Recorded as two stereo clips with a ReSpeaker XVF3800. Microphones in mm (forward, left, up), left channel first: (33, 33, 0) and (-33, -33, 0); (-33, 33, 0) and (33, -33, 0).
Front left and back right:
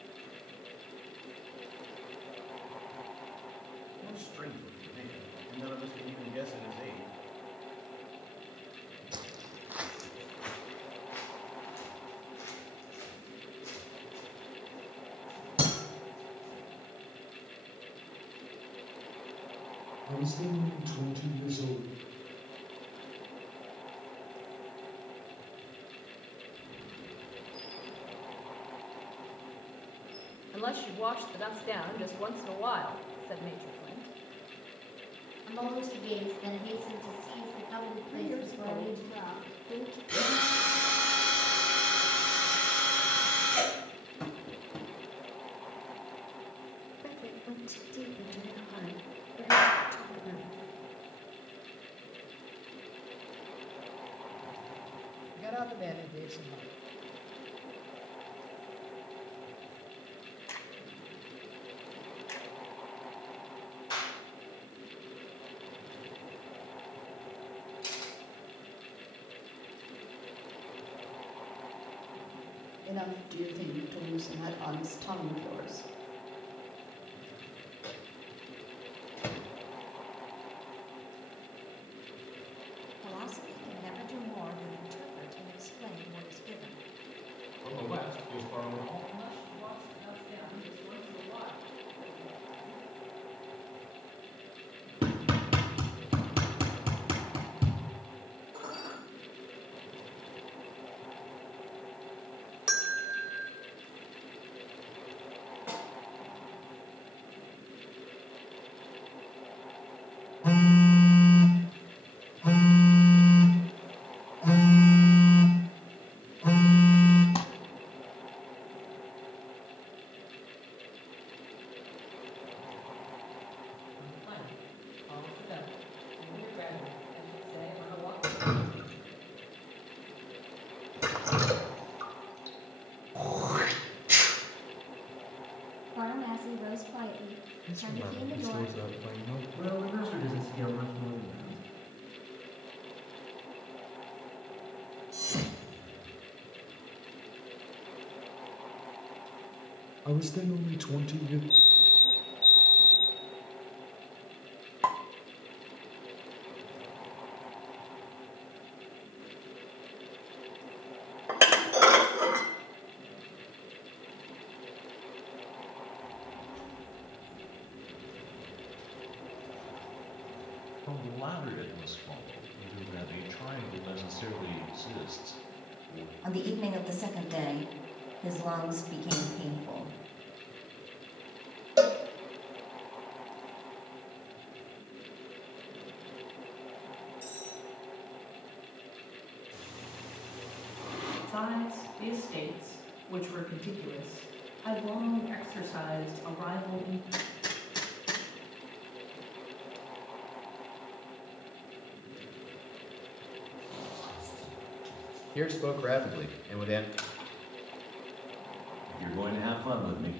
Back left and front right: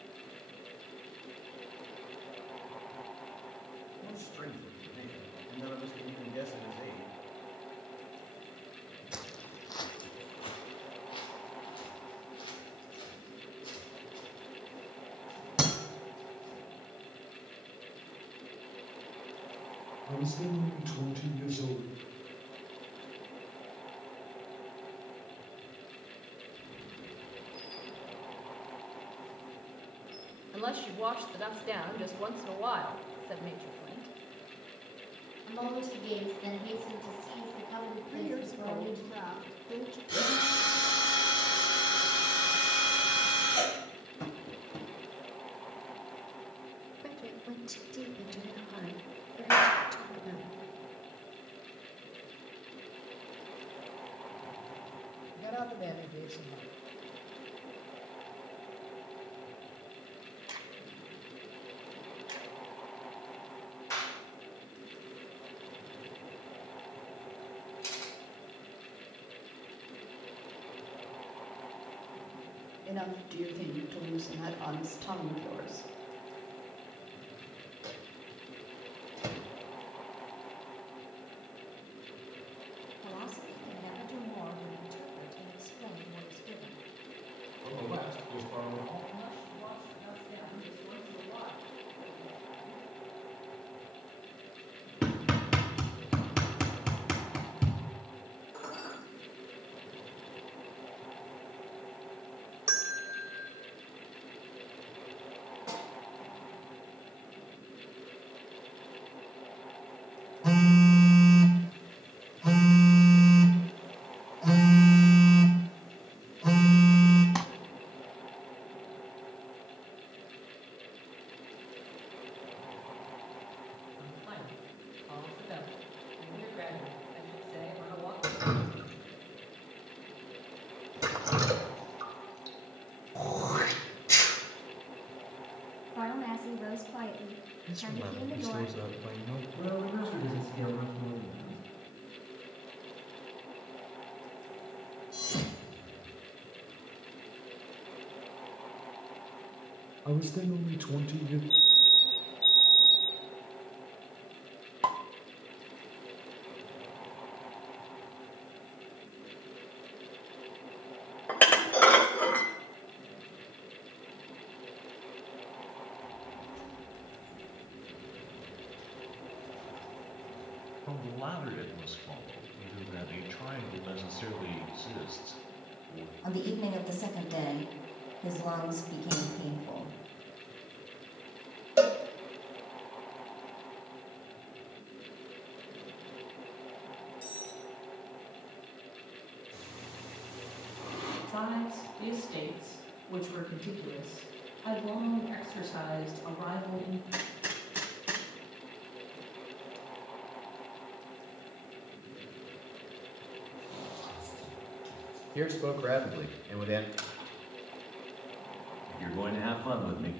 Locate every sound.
4.0 s a man speaking: 155° left, 1.6 m
9.1 s footsteps: 120° right, 0.5 m; by 16.6 s 105° left, 6 m
15.6 s breaking glass: 130° right, 2.5 m
20.1 s a man speaking: 155° right, 4.5 m
26.5 s a squeak: 125° left, 4.5 m
30.5 s a woman speaking: 10° left, 1.0 m
35.5 s a woman speaking: 120° left, 5 m
38.1 s a woman speaking: 50° left, 1.5 m
40.1 s a drill: 120° left, 2.5 m
44.2 s tapping: 125° left, 1.2 m
47.0 s a woman speaking: 55° left, 1.1 m
49.5 s a clap: 80° left, 2.0 m
55.4 s a man speaking: 145° left, 1.3 m
60.5 s a crack: 10° right, 0.7 m
63.9 s a clap: 80° left, 5 m
67.8 s a camera shutter: 80° left, 2.5 m
72.8 s a woman speaking: 120° right, 1.9 m
77.8 s a microwave: 10° right, 1.1 m
83.0 s a woman speaking: 135° left, 1.7 m
87.6 s a man speaking: 25° right, 2 m
89.1 s a woman speaking: 150° left, 3 m
95.0 s hammering: 140° right, 2 m
98.5 s dishes clattering: 160° right, 4 m
102.7 s a bell: 55° right, 1.3 m
105.7 s a snare drum: 75° right, 1.9 m
110.4 s a phone buzzing: 55° left, 1.0 m
117.3 s crumpling: 45° left, 0.5 m
124.0 s a man speaking: 45° left, 2.5 m
128.2 s dripping: 85° right, 1.3 m
133.2 s throat clearing: 170° left, 1.4 m
135.9 s a woman speaking: 155° right, 1.9 m
137.7 s a man speaking: 35° left, 0.9 m
139.5 s a man speaking: 140° left, 5 m
145.1 s a thud: 175° left, 1.2 m
150.1 s a man speaking: 60° right, 0.9 m
151.5 s a fire alarm: 70° left, 1.9 m
154.8 s a pop: 70° right, 0.5 m
161.3 s dishes clattering: 170° right, 0.9 m
166.0 s a child speaking: 125° left, 6 m
170.9 s a man speaking: 65° left, 1.3 m
176.2 s a woman speaking: 150° left, 2 m
179.1 s breaking glass: 15° left, 2 m
181.8 s a cowbell: 100° right, 1.0 m
187.2 s cutlery clinking: 115° left, 2.5 m
189.5 s breathing: 145° left, 6 m
191.3 s a woman speaking: 110° left, 4 m
197.1 s a gunshot: 20° left, 1.4 m
203.6 s footsteps: 125° left, 4.5 m; by 206.3 s 150° left, 3.5 m
205.3 s a man speaking: 15° right, 1.1 m
206.9 s a splash: 15° right, 2.5 m
208.9 s a man speaking: 160° right, 2.5 m